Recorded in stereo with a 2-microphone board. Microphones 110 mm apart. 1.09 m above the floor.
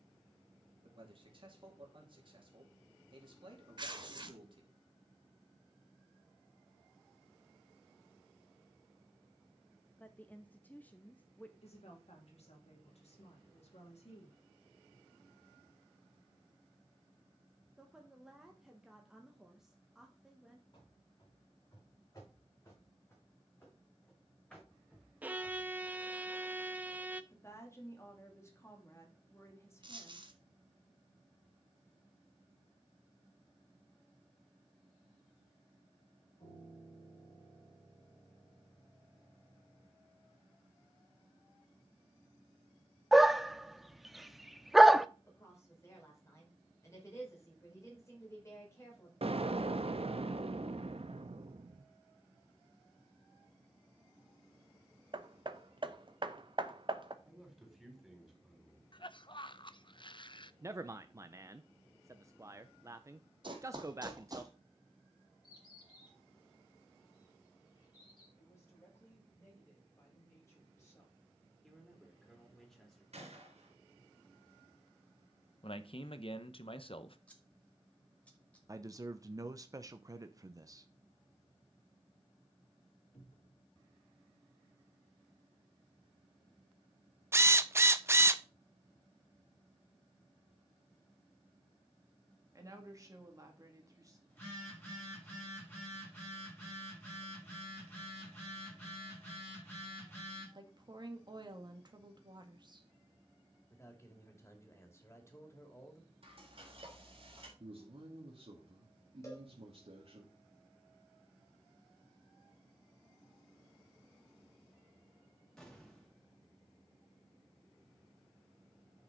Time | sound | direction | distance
0.8 | a man speaking | 50° right (ahead or behind) | 2.5 m
3.8 | tearing paper | 45° right (ahead or behind) | 1.1 m
10.0 | a woman speaking | 15° left (ahead or behind) | 0.6 m
11.6 | a woman speaking | 75° left (ahead or behind) | 2.5 m
17.8 | a woman speaking | 5° right (ahead or behind) | 1.3 m
20.7 | running footsteps | 45° left (ahead or behind) | 4.5 m
25.2 | a violin | 15° right (ahead or behind) | 0.6 m
27.3 | a woman speaking | 25° left (ahead or behind) | 2.5 m
29.8 | a dropped coin | 50° right (ahead or behind) | 1.4 m
36.4 | a piano | 50° left (ahead or behind) | 6 m
43.1 | a dog barking | centre (ahead or behind) | 0.5 m
45.3 | a woman speaking | 25° left (ahead or behind) | 5 m
49.2 | an explosion | 65° right (ahead or behind) | 0.8 m
55.1 | hammering | 45° right (ahead or behind) | 0.9 m
57.2 | a man speaking | 5° right (ahead or behind) | 3.5 m
58.9 | a cough | 50° left (ahead or behind) | 0.6 m
60.6 | a man speaking | 25° right (ahead or behind) | 0.6 m
63.4 | running footsteps | 50° right (ahead or behind) | 1.8 m
65.4 | a bird | 40° left (ahead or behind) | 5.5 m
68.4 | a woman speaking | 25° left (ahead or behind) | 6 m
71.6 | a man speaking | 5° left (ahead or behind) | 4 m
73.1 | a gunshot | 75° right (ahead or behind) | 3.5 m
75.6 | a man speaking | 55° left (ahead or behind) | 0.8 m
77.3 | scissors | 10° left (ahead or behind) | 1.5 m
78.7 | a man speaking | 30° right (ahead or behind) | 0.8 m
83.1 | a cupboard door | 80° left | 3 m
87.3 | a drill | 25° right (ahead or behind) | 0.5 m
92.5 | a woman speaking | 30° right (ahead or behind) | 2 m
94.3 | a phone buzzing | 20° left (ahead or behind) | 5.5 m
100.5 | a woman speaking | 45° right (ahead or behind) | 1.7 m
103.7 | a man speaking | 25° left (ahead or behind) | 2.5 m
106.2 | frying | 60° right (ahead or behind) | 3 m
107.6 | a man speaking | 60° right (ahead or behind) | 2 m
109.2 | a cowbell | 25° left (ahead or behind) | 2.5 m
115.6 | an explosion | 5° left (ahead or behind) | 2.5 m